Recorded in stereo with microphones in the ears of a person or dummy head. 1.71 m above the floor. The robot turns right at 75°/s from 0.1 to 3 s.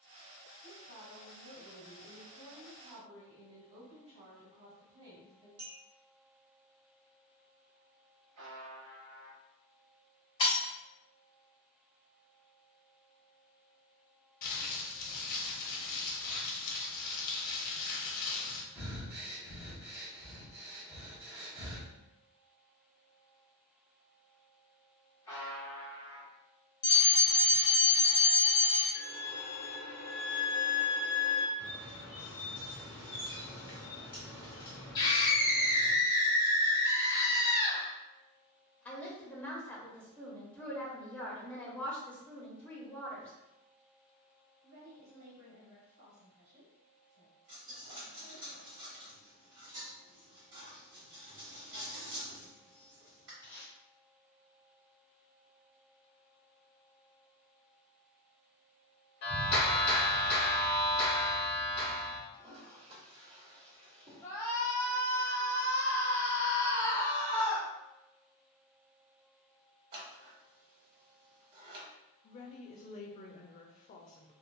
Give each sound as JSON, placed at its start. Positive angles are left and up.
{"t": 0.6, "sound": "a woman speaking", "azimuth_deg": 50, "distance_m": 1.7}
{"t": 5.6, "sound": "a clink", "side_deg": -50, "distance_m": 1.3}
{"t": 8.4, "sound": "a buzzer", "side_deg": -85, "distance_m": 1.0}
{"t": 10.4, "sound": "breaking glass", "side_deg": 35, "distance_m": 1.1}
{"t": 14.4, "sound": "crumpling", "side_deg": 50, "distance_m": 0.7}
{"t": 18.8, "sound": "breathing", "side_deg": -25, "distance_m": 0.9}
{"t": 25.3, "sound": "a buzzer", "side_deg": 10, "distance_m": 1.0}
{"t": 26.8, "sound": "a fire alarm", "side_deg": 35, "distance_m": 1.6}
{"t": 28.9, "sound": "a violin", "side_deg": 60, "distance_m": 0.7}
{"t": 31.6, "sound": "a squeak", "side_deg": 15, "distance_m": 0.9}
{"t": 35.0, "sound": "a scream", "side_deg": 35, "distance_m": 1.5}
{"t": 38.9, "sound": "a woman speaking", "side_deg": 20, "distance_m": 1.0}
{"t": 44.6, "sound": "a woman speaking", "side_deg": -40, "distance_m": 1.7}
{"t": 47.5, "sound": "a dropped coin", "side_deg": -40, "distance_m": 1.6}
{"t": 53.4, "sound": "tape being pulled", "side_deg": 25, "distance_m": 1.4}
{"t": 59.2, "sound": "a clap", "side_deg": 40, "distance_m": 1.3}
{"t": 62.3, "sound": "a toilet flushing", "side_deg": -20, "distance_m": 1.1}
{"t": 64.2, "sound": "a shout", "side_deg": 20, "distance_m": 0.7}
{"t": 69.9, "sound": "scissors", "side_deg": -25, "distance_m": 1.3}
{"t": 72.2, "sound": "a woman speaking", "side_deg": 30, "distance_m": 0.6}